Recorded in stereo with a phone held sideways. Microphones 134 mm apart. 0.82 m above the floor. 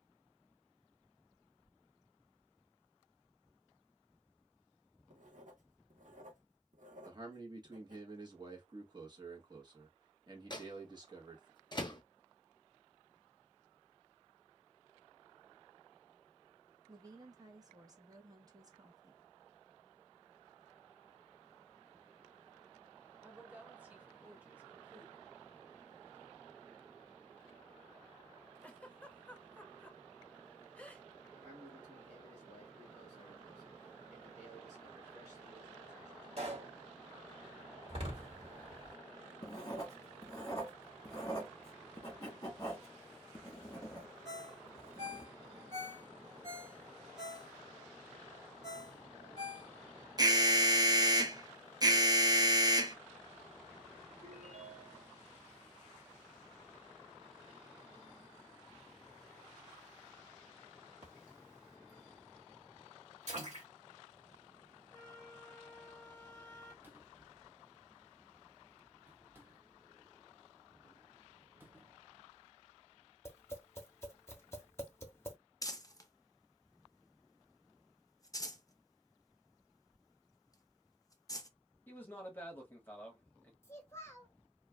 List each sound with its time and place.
5.1 s writing: 70° right (ahead or behind), 1.0 m
7.0 s a man speaking: 35° right (ahead or behind), 1.0 m
10.5 s a microwave: 35° left (ahead or behind), 0.5 m
16.9 s a woman speaking: 30° right (ahead or behind), 0.8 m
23.2 s a woman speaking: 10° right (ahead or behind), 0.9 m
28.6 s a giggle: 10° left (ahead or behind), 0.6 m
31.3 s a man speaking: 60° right (ahead or behind), 1.2 m
36.4 s a pop: 50° right (ahead or behind), 1.6 m
37.9 s a door slam: 45° right (ahead or behind), 1.4 m
39.4 s writing: 30° left (ahead or behind), 1.1 m
44.2 s a ringtone: 65° right (ahead or behind), 1.4 m
50.2 s an alarm: 30° right (ahead or behind), 0.5 m
54.2 s a ringtone: 75° right (ahead or behind), 1.0 m
61.0 s a splash: 55° right (ahead or behind), 1.4 m
64.9 s a flute: 25° left (ahead or behind), 1.1 m
66.8 s a cupboard door: 15° right (ahead or behind), 0.7 m
73.2 s tapping: 20° left (ahead or behind), 0.9 m
75.6 s crumpling: 25° left (ahead or behind), 0.5 m
81.9 s a man speaking: 15° left (ahead or behind), 1.2 m
83.6 s a child speaking: 20° left (ahead or behind), 1.0 m